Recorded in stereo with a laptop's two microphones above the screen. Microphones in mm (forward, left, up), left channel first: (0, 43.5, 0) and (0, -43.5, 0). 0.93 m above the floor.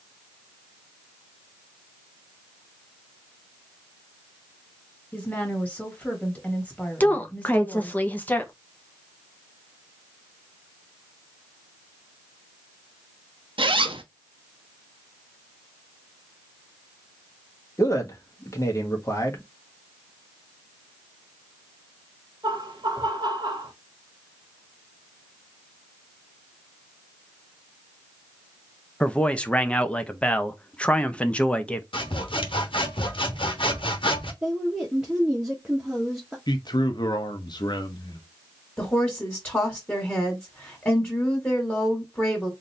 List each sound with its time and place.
5.1 s a woman speaking: 20° left (ahead or behind), 1.7 m
7.0 s a woman speaking: 20° left (ahead or behind), 1.0 m
13.6 s a zipper: 80° right, 0.7 m
17.8 s a man speaking: 35° left (ahead or behind), 1.5 m
22.4 s laughter: 50° right (ahead or behind), 1.3 m
29.0 s a man speaking: 15° left (ahead or behind), 0.8 m
31.9 s sawing: 80° left, 1.1 m
34.4 s a woman speaking: 5° right (ahead or behind), 1.2 m
36.5 s a man speaking: 55° left (ahead or behind), 0.8 m
38.8 s a woman speaking: 20° left (ahead or behind), 1.5 m